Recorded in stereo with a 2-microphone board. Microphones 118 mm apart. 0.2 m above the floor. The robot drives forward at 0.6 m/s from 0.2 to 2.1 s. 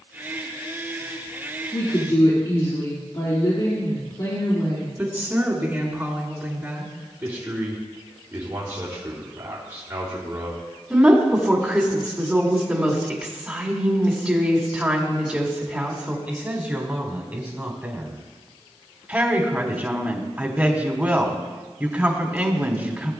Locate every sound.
1.7 s a woman speaking: 45° left (ahead or behind), 3.5 m
5.0 s a woman speaking: 15° right (ahead or behind), 2 m
7.2 s a man speaking: 20° right (ahead or behind), 2.5 m
10.9 s a woman speaking: 10° right (ahead or behind), 1.8 m
16.3 s a man speaking: 15° right (ahead or behind), 1.0 m
19.1 s a woman speaking: 15° right (ahead or behind), 1.1 m